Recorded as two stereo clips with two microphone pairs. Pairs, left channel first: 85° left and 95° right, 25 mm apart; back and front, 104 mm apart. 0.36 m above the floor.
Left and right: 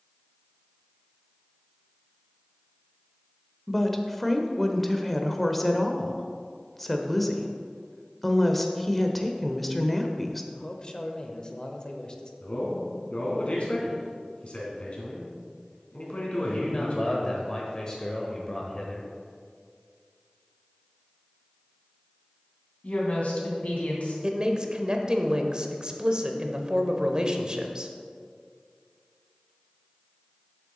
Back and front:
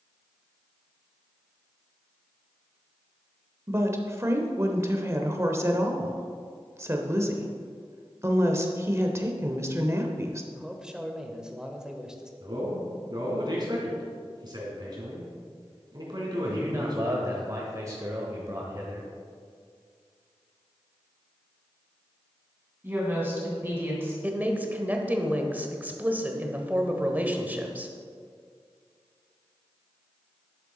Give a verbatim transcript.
"But Frank wouldn't have had a horse at all," said Lizzie, "unless he had taken Mr. Nappy's." "The hope shall remain as long as they wish to." "No, no, what do you expect?" he said impatiently. "Anybody do it? Do you not love that white-faced girl you brought hither?" "Your most obedient." It makes connecting links explicit in the form of relationships.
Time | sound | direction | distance
3.7 | a woman speaking | 5° right | 0.8 m
10.5 | a man speaking | 75° left | 0.9 m
12.4 | a man speaking | 40° left | 3 m
16.4 | a man speaking | 35° left | 1.2 m
22.8 | a woman speaking | 65° left | 2.5 m
24.2 | a man speaking | 70° right | 1.1 m